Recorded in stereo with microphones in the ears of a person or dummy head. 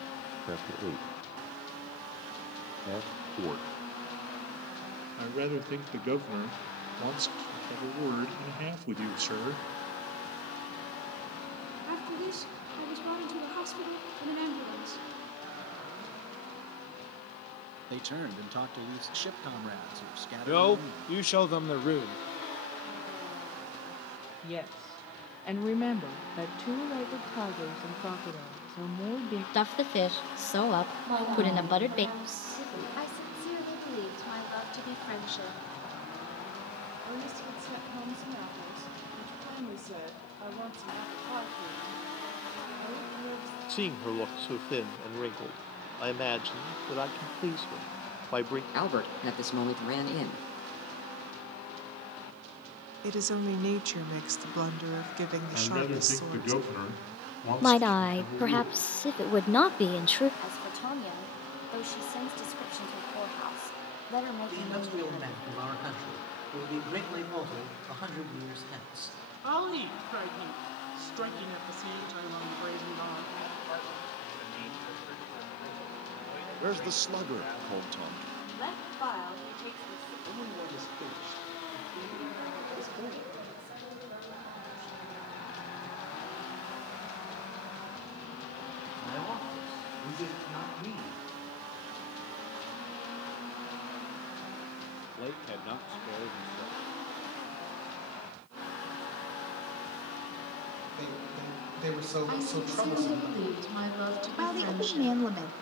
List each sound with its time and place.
0.5 s a man speaking: 20° right (ahead or behind), 0.8 m
5.2 s a man speaking: 55° right (ahead or behind), 1.2 m
11.9 s a woman speaking: 85° right, 4.5 m
17.9 s a man speaking: 70° right (ahead or behind), 0.8 m
20.5 s a man speaking: 50° left (ahead or behind), 0.5 m
24.4 s a woman speaking: 10° left (ahead or behind), 0.7 m
29.5 s a woman speaking: 40° left (ahead or behind), 0.7 m
31.1 s a woman speaking: 45° right (ahead or behind), 7.5 m
33.0 s a woman speaking: 75° left (ahead or behind), 3 m
37.0 s a woman speaking: 35° right (ahead or behind), 3 m
43.7 s a man speaking: 10° left (ahead or behind), 0.5 m
48.7 s a man speaking: 75° left (ahead or behind), 1.3 m
53.0 s a woman speaking: 85° right, 0.8 m
55.5 s a man speaking: 75° left (ahead or behind), 4 m
57.6 s a woman speaking: 10° left (ahead or behind), 0.5 m
60.4 s a woman speaking: 45° left (ahead or behind), 1.3 m
64.5 s a man speaking: 20° right (ahead or behind), 4 m
69.4 s a woman speaking: 80° right, 2 m
73.3 s a man speaking: 65° left (ahead or behind), 9.5 m
76.6 s a man speaking: 50° right (ahead or behind), 0.5 m
78.4 s a woman speaking: 25° left (ahead or behind), 5.5 m
80.2 s a man speaking: 40° right (ahead or behind), 2.5 m
82.2 s a woman speaking: 50° right (ahead or behind), 10 m
88.8 s a man speaking: 15° left (ahead or behind), 6.5 m
95.2 s a man speaking: 40° left (ahead or behind), 0.8 m
101.0 s a man speaking: 55° right (ahead or behind), 8 m
102.3 s a woman speaking: 80° right, 6 m
104.4 s a woman speaking: 15° right (ahead or behind), 0.9 m